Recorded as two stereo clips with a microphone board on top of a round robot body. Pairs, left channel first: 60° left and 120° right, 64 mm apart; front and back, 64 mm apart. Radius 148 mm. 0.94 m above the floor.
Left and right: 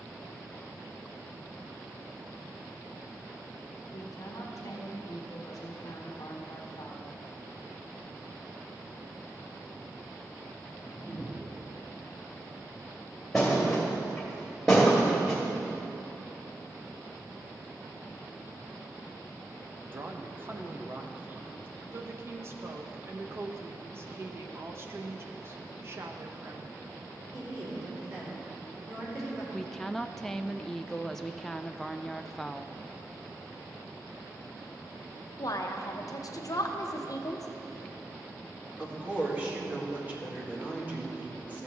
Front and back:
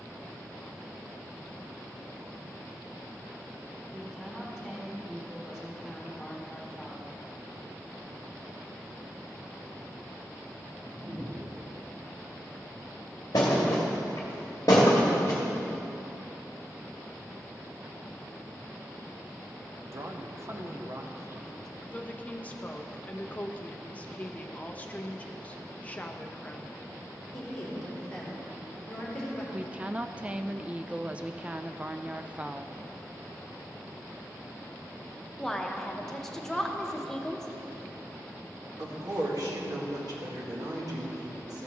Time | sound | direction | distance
3.9 | a woman speaking | 95° left | 1.5 m
10.8 | a whoosh | 165° left | 1.5 m
13.3 | a thud | 25° right | 0.8 m
19.9 | a man speaking | 165° right | 1.0 m
21.9 | a woman speaking | 70° right | 0.7 m
27.3 | a woman speaking | 75° right | 3 m
29.5 | a woman speaking | 140° left | 0.5 m
35.4 | a woman speaking | 85° left | 0.9 m
38.8 | a woman speaking | 175° left | 1.9 m